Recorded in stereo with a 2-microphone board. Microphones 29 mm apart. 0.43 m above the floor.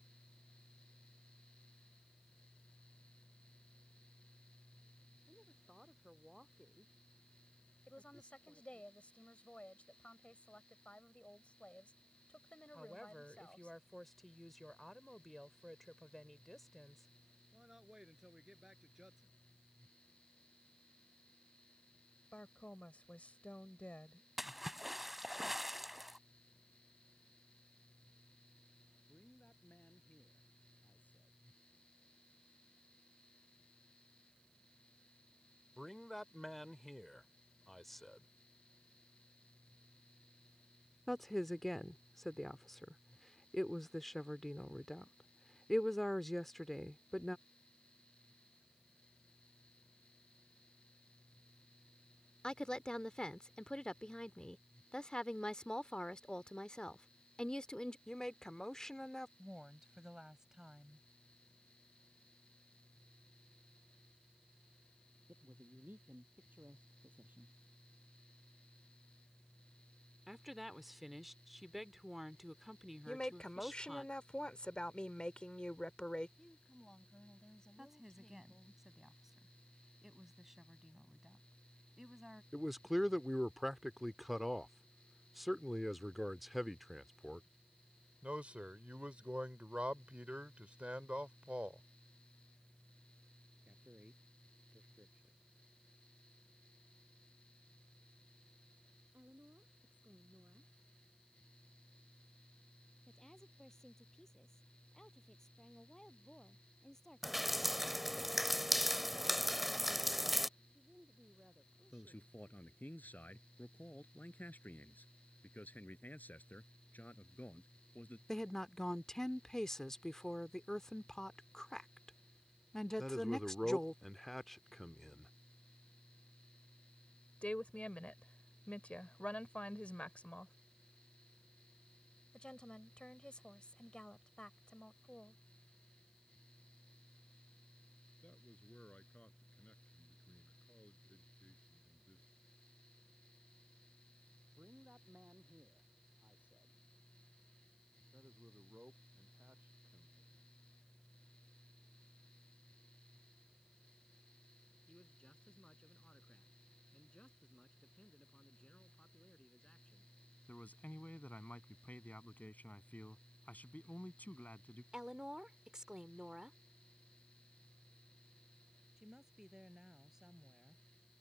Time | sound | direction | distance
5.3 | a woman speaking | 5° right (ahead or behind) | ?
7.9 | a woman speaking | 50° left (ahead or behind) | ?
12.7 | a woman speaking | 10° left (ahead or behind) | ?
17.5 | a man speaking | 15° right (ahead or behind) | ?
22.3 | a woman speaking | 60° left (ahead or behind) | ?
24.4 | a splash | 5° right (ahead or behind) | ?
29.1 | a man speaking | 70° left (ahead or behind) | ?
35.8 | a man speaking | 5° left (ahead or behind) | ?
41.1 | a woman speaking | 10° left (ahead or behind) | ?
52.4 | a woman speaking | 30° left (ahead or behind) | ?
58.1 | a woman speaking | 20° left (ahead or behind) | ?
59.4 | a woman speaking | 20° right (ahead or behind) | ?
65.3 | a man speaking | 80° right | ?
70.3 | a woman speaking | 5° right (ahead or behind) | ?
73.1 | a woman speaking | 35° left (ahead or behind) | ?
76.4 | a woman speaking | 25° left (ahead or behind) | ?
77.8 | a woman speaking | 10° right (ahead or behind) | ?
82.5 | a man speaking | 5° right (ahead or behind) | ?
88.2 | a man speaking | 45° right (ahead or behind) | ?
93.7 | a man speaking | 50° right (ahead or behind) | ?
99.1 | a woman speaking | 75° right (ahead or behind) | ?
103.1 | a woman speaking | 15° left (ahead or behind) | ?
107.2 | dripping | 5° right (ahead or behind) | ?
110.6 | a woman speaking | 20° right (ahead or behind) | ?
111.9 | a man speaking | 80° left | ?
118.3 | a woman speaking | 20° left (ahead or behind) | ?
123.0 | a man speaking | 10° left (ahead or behind) | ?
127.4 | a woman speaking | 50° left (ahead or behind) | ?
132.3 | a woman speaking | 35° left (ahead or behind) | ?
138.2 | a man speaking | 50° left (ahead or behind) | ?
144.6 | a man speaking | 50° right (ahead or behind) | ?
148.1 | a man speaking | 80° right | ?
154.9 | a man speaking | 35° left (ahead or behind) | ?
160.5 | a man speaking | 70° left (ahead or behind) | ?
164.9 | a woman speaking | 20° right (ahead or behind) | ?
169.0 | a woman speaking | 20° right (ahead or behind) | ?